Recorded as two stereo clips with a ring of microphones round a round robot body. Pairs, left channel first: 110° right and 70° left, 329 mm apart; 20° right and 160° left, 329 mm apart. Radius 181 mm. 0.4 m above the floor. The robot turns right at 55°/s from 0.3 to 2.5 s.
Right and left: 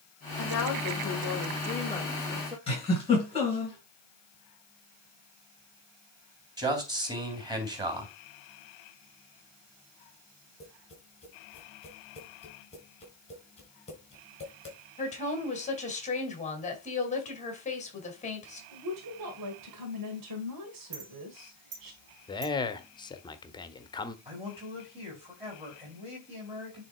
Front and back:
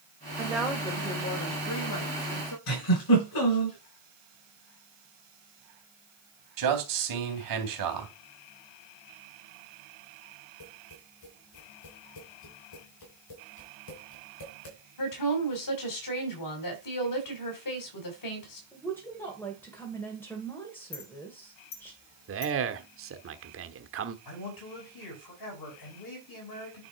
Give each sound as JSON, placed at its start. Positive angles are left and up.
{"t": 0.4, "sound": "a woman speaking", "azimuth_deg": -125, "distance_m": 1.8}
{"t": 2.7, "sound": "a giggle", "azimuth_deg": -40, "distance_m": 5.0}
{"t": 6.6, "sound": "a man speaking", "azimuth_deg": 145, "distance_m": 3.0}
{"t": 10.6, "sound": "tapping", "azimuth_deg": -40, "distance_m": 4.0}
{"t": 15.0, "sound": "a woman speaking", "azimuth_deg": -45, "distance_m": 3.0}
{"t": 18.7, "sound": "a woman speaking", "azimuth_deg": 60, "distance_m": 1.9}
{"t": 20.9, "sound": "a clink", "azimuth_deg": 30, "distance_m": 2.0}
{"t": 22.3, "sound": "a man speaking", "azimuth_deg": 175, "distance_m": 1.1}
{"t": 24.2, "sound": "a man speaking", "azimuth_deg": -15, "distance_m": 4.5}